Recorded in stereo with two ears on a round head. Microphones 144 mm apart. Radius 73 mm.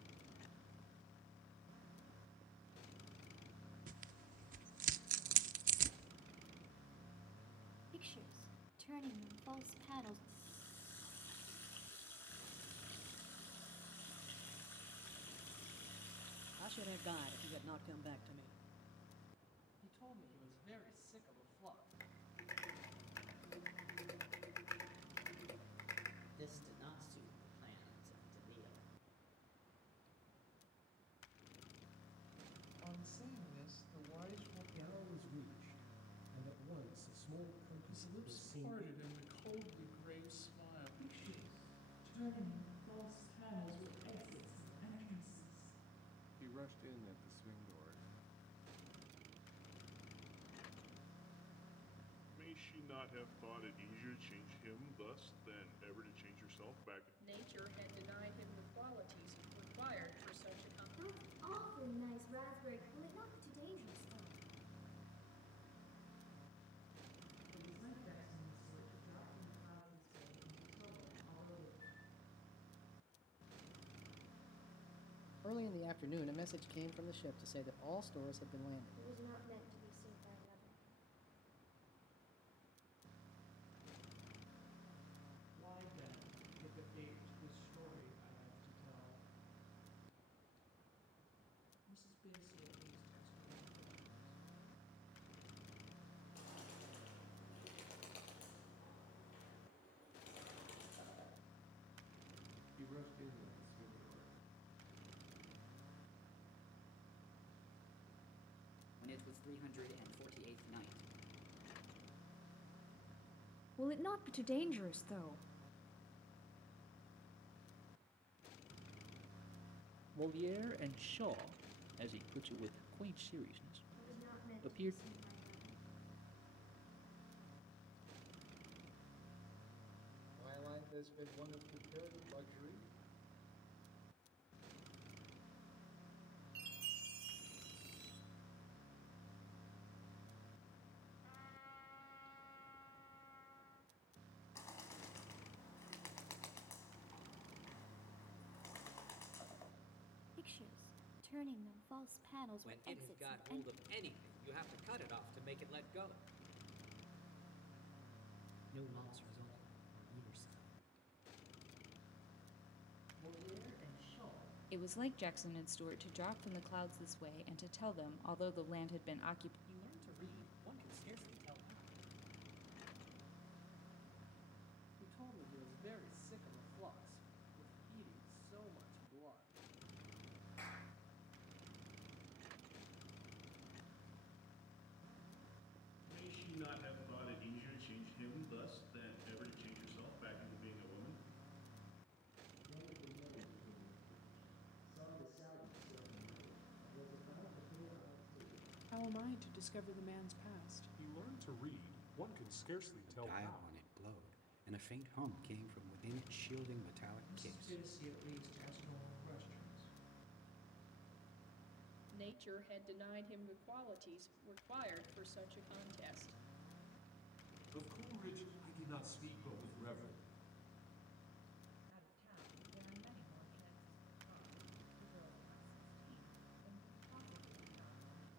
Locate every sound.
3.9 s tearing paper: 55° right (ahead or behind), 0.6 m
7.9 s a woman speaking: 10° right (ahead or behind), 1.4 m
10.3 s a running tap: 15° left (ahead or behind), 5 m
16.6 s a man speaking: 35° right (ahead or behind), 0.8 m
19.8 s a man speaking: 5° left (ahead or behind), 4 m
22.0 s typing on a keyboard: 20° left (ahead or behind), 1.8 m
26.2 s a man speaking: 20° right (ahead or behind), 8 m
32.8 s a woman speaking: 10° left (ahead or behind), 3 m
34.7 s a man speaking: 55° right (ahead or behind), 3.5 m
37.9 s a woman speaking: 60° left (ahead or behind), 3.5 m
41.0 s a woman speaking: 85° left, 7 m
46.4 s a man speaking: 20° right (ahead or behind), 1.2 m
52.3 s a man speaking: 5° right (ahead or behind), 1.6 m
57.2 s a woman speaking: 75° right (ahead or behind), 3 m
61.0 s a woman speaking: 20° right (ahead or behind), 7.5 m
62.9 s a woman speaking: 15° left (ahead or behind), 5 m
67.5 s a woman speaking: 80° left, 9 m
71.8 s a flute: 30° left (ahead or behind), 5.5 m
75.4 s a man speaking: 25° left (ahead or behind), 0.7 m
79.0 s a woman speaking: 35° right (ahead or behind), 3 m
85.6 s a woman speaking: 15° right (ahead or behind), 6.5 m
91.9 s a woman speaking: 55° left (ahead or behind), 9 m
96.3 s a bird: 55° left (ahead or behind), 7.5 m
102.8 s a man speaking: 15° right (ahead or behind), 6 m
109.0 s a man speaking: 55° left (ahead or behind), 1.8 m
113.8 s a woman speaking: 10° left (ahead or behind), 0.6 m
120.2 s a man speaking: 45° right (ahead or behind), 0.7 m
124.0 s a woman speaking: 80° left, 6.5 m
130.3 s a man speaking: 30° right (ahead or behind), 3.5 m
136.6 s a chime: 75° right (ahead or behind), 5.5 m
141.2 s a trumpet: 25° left (ahead or behind), 4 m
144.6 s a bird: 20° left (ahead or behind), 1.9 m
150.4 s a woman speaking: 10° right (ahead or behind), 0.9 m
152.6 s a man speaking: 55° right (ahead or behind), 1.5 m
158.7 s a man speaking: 75° right (ahead or behind), 6 m
163.2 s a man speaking: centre (ahead or behind), 5.5 m
164.7 s a woman speaking: 40° left (ahead or behind), 0.7 m
169.7 s a man speaking: 40° right (ahead or behind), 3.5 m
175.0 s a man speaking: 15° right (ahead or behind), 1.3 m
180.6 s a clap: 15° left (ahead or behind), 9.5 m
186.1 s a man speaking: 75° left (ahead or behind), 7.5 m
192.6 s a man speaking: 85° left, 9 m
198.9 s a woman speaking: 45° left (ahead or behind), 1.1 m
201.0 s a man speaking: 30° left (ahead or behind), 1.5 m
203.1 s a man speaking: 55° right (ahead or behind), 1.3 m
207.3 s a woman speaking: 65° left (ahead or behind), 6.5 m
212.1 s a woman speaking: 45° right (ahead or behind), 1.4 m
217.7 s a man speaking: 15° left (ahead or behind), 7 m
221.9 s a woman speaking: 60° right (ahead or behind), 2.5 m